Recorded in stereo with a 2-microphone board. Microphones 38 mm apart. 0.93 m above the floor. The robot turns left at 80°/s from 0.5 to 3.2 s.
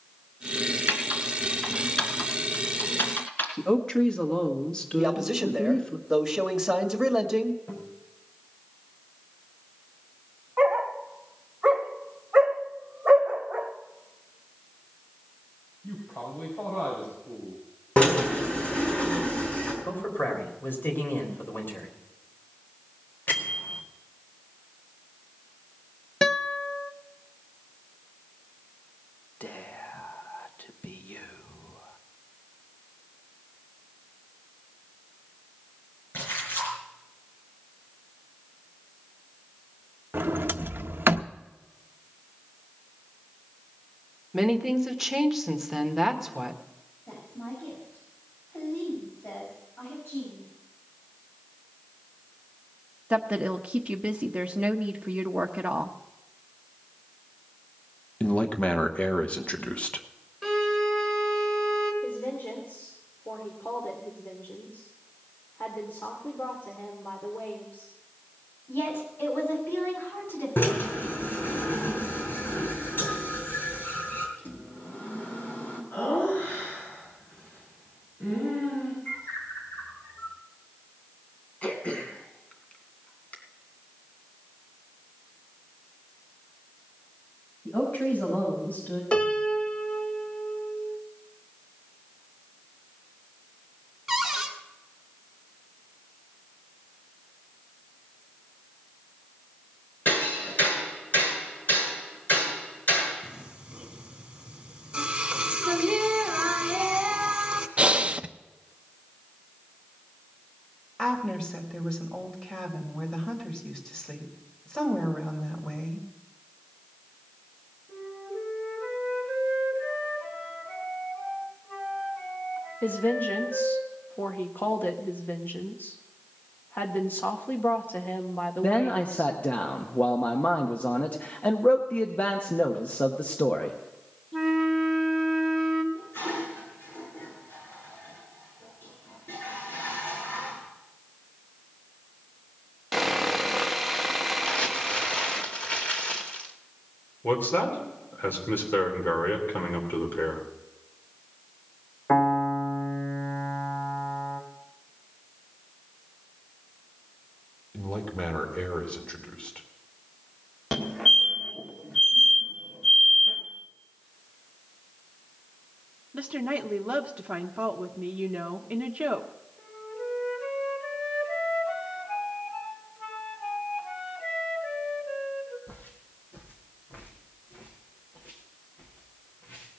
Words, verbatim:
The oak trees alone stood the opposition there, leaflet. Though showing signs of relenting. You probably thought I was a fool. Gopher Prairie was digging in for the winter. Dare to be you. Many things have changed since then, that's what. That's my gift. Helene says I have genes. Except that it'll keep you busy. There's no need for you to work at all. In like manner, air is introduced. His vengeance, for he called it his vengeance, had been softly brought to him by the waves. Yet it was a feeling hard to define. Huh? Mm. The oak trees alone stood. Abner said there was an old cabin where the hunters used to sleep, somewhere around that way. His vengeance, for he called it his vengeance, had been softly brought to him by the Then waves. I sat down, while my mind was on it, and wrote the advance notice of the story. What's that? Asked Miss Berengaria, coming up to the pair. In like manner, air is introduced. Mister Knightley loves to find fault with me, you know, in a joke.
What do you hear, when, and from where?
0.9 s typing on a keyboard: 60° right (ahead or behind), 1.8 m; by 3.5 s 55° left (ahead or behind), 1.8 m
3.6 s a woman speaking: 20° left (ahead or behind), 1.6 m
5.0 s a man speaking: 10° right (ahead or behind), 1.7 m
7.7 s a guitar: 70° left (ahead or behind), 4 m
10.6 s a dog barking: 25° right (ahead or behind), 1.6 m
15.8 s a man speaking: 75° left (ahead or behind), 4.5 m
18.0 s a drill: 40° left (ahead or behind), 5 m
19.8 s a man speaking: 75° left (ahead or behind), 3.5 m
23.3 s a bell: 55° left (ahead or behind), 1.8 m
26.2 s a guitar: 15° left (ahead or behind), 0.7 m
29.4 s whispering: 50° left (ahead or behind), 0.8 m
36.1 s a splash: 70° left (ahead or behind), 4.5 m
40.1 s a sliding door: 75° right (ahead or behind), 0.6 m
44.3 s a woman speaking: 5° right (ahead or behind), 1.4 m
47.1 s a woman speaking: 85° left, 6 m
53.1 s a woman speaking: 30° right (ahead or behind), 0.8 m
58.2 s a man speaking: 35° left (ahead or behind), 1.0 m
60.4 s a violin: 5° left (ahead or behind), 2.0 m
62.0 s a woman speaking: 65° left (ahead or behind), 2.5 m
68.7 s a woman speaking: 85° left, 8.5 m
70.6 s a drill: 70° left (ahead or behind), 4.5 m
74.4 s a microwave: 60° left (ahead or behind), 3 m
75.9 s laughter: 75° left (ahead or behind), 5.5 m
79.0 s a bird: 85° left, 4 m
81.6 s throat clearing: 40° left (ahead or behind), 2 m
87.7 s a woman speaking: 50° left (ahead or behind), 6 m
89.1 s a piano: 30° left (ahead or behind), 0.8 m
94.1 s a cupboard door: 5° right (ahead or behind), 2 m
100.0 s hammering: 60° left (ahead or behind), 8.5 m
103.2 s singing: 30° right (ahead or behind), 1.2 m
107.8 s breathing: 35° right (ahead or behind), 0.5 m
111.0 s a woman speaking: 20° left (ahead or behind), 3.5 m
117.9 s a flute: 65° left (ahead or behind), 5 m
122.8 s a woman speaking: 60° left (ahead or behind), 1.5 m
128.6 s a man speaking: 45° left (ahead or behind), 0.9 m
134.3 s a flute: 5° left (ahead or behind), 1.4 m
135.9 s dishes clattering: 80° left, 9.5 m
142.9 s sawing: centre (ahead or behind), 0.8 m
144.4 s crumpling: 35° left (ahead or behind), 2 m
147.2 s a man speaking: 70° left (ahead or behind), 3 m
152.1 s a piano: 80° left, 2 m
157.7 s a man speaking: 30° left (ahead or behind), 3 m
160.7 s a fire alarm: 5° left (ahead or behind), 1.9 m
166.1 s a woman speaking: 30° right (ahead or behind), 0.9 m
169.6 s a flute: 25° left (ahead or behind), 2.5 m
175.7 s footsteps: 55° left (ahead or behind), 2 m; by 179.8 s 65° left (ahead or behind), 5 m